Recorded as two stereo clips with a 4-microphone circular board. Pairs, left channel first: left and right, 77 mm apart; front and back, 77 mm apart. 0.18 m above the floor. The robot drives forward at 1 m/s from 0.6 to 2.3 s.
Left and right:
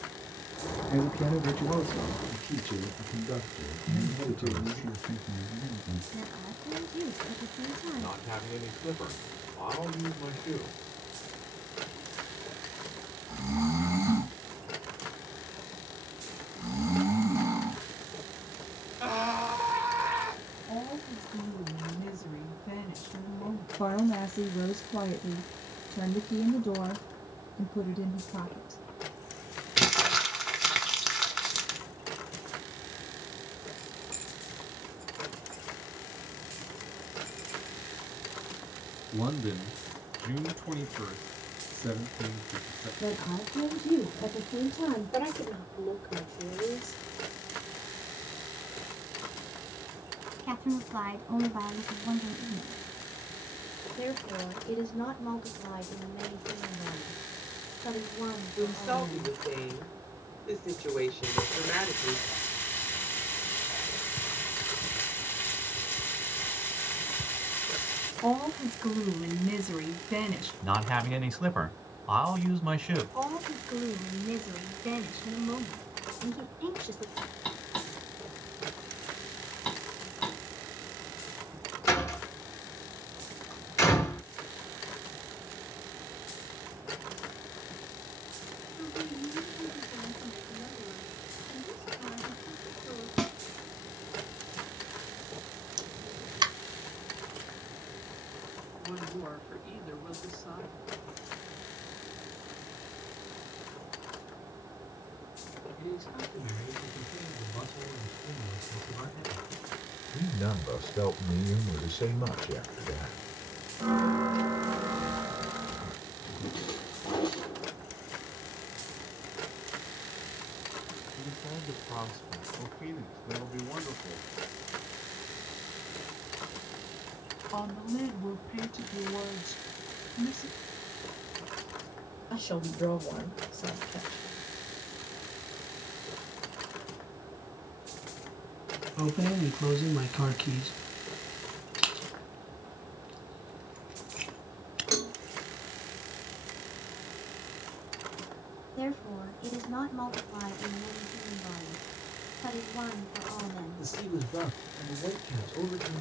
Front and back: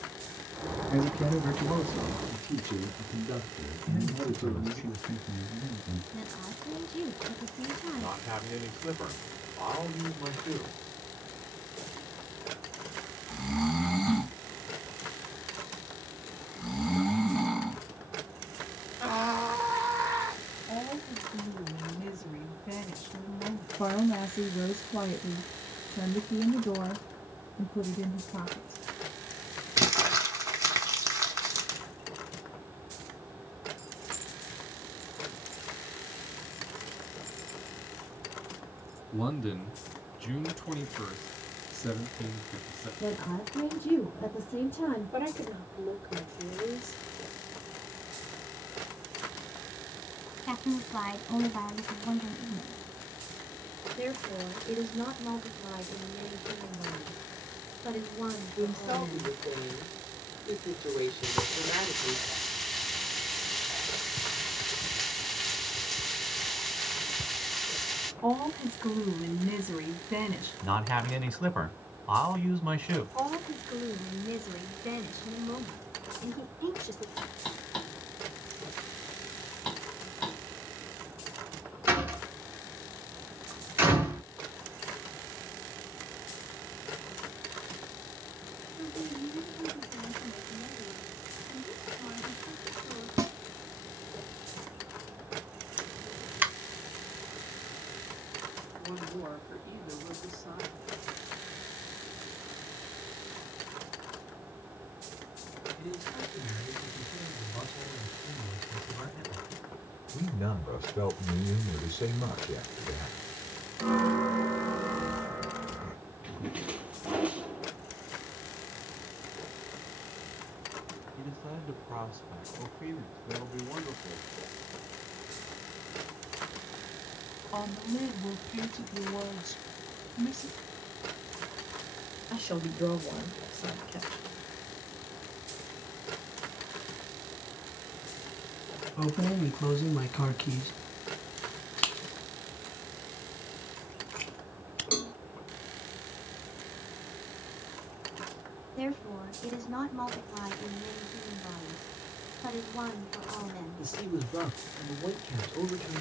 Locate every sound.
0.9 s a man speaking: 65° left, 1.5 m; by 4.9 s 150° left, 1.9 m
3.9 s a man speaking: 85° left, 1.4 m
6.1 s a woman speaking: 100° right, 1.6 m
8.0 s a man speaking: 125° left, 4 m
13.3 s snoring: 105° right, 1.6 m
19.0 s a scream: 140° right, 2.5 m
20.7 s a woman speaking: 85° left, 3 m
23.8 s a woman speaking: 60° left, 2.5 m
29.8 s crumpling: straight behind, 1.5 m
33.8 s keys jangling: 165° left, 0.9 m
39.1 s a man speaking: 90° right, 1.5 m
43.0 s a woman speaking: 60° left, 2.5 m
45.1 s a woman speaking: 130° left, 4 m
50.4 s a woman speaking: 90° right, 1.2 m
54.0 s a woman speaking: 100° left, 3 m
58.6 s a woman speaking: 175° right, 3.5 m
61.2 s frying: 85° left, 0.6 m
68.2 s a woman speaking: 160° right, 1.4 m
70.6 s a man speaking: 160° right, 1.0 m
73.1 s a woman speaking: 150° right, 1.6 m
77.2 s knocking: 65° left, 1.3 m
81.9 s a door slam: 125° left, 1.9 m
88.8 s a woman speaking: 135° left, 2.5 m
93.2 s a snare drum: 175° left, 0.9 m
95.8 s a pop: 115° right, 0.7 m
98.8 s a woman speaking: 165° left, 2.0 m
105.8 s a man speaking: 80° left, 3 m
110.1 s a man speaking: 125° left, 4.5 m
113.8 s a bell: 125° right, 1.6 m
116.2 s a splash: 105° left, 0.7 m
121.2 s a man speaking: 145° left, 1.0 m
122.6 s a man speaking: 155° left, 1.3 m
127.5 s a woman speaking: 75° left, 1.7 m
132.3 s a woman speaking: 105° left, 3 m
139.0 s keys jangling: 35° right, 0.9 m
144.9 s a cowbell: 110° right, 1.8 m
148.8 s a woman speaking: 95° left, 2 m
153.8 s a man speaking: 110° left, 2.5 m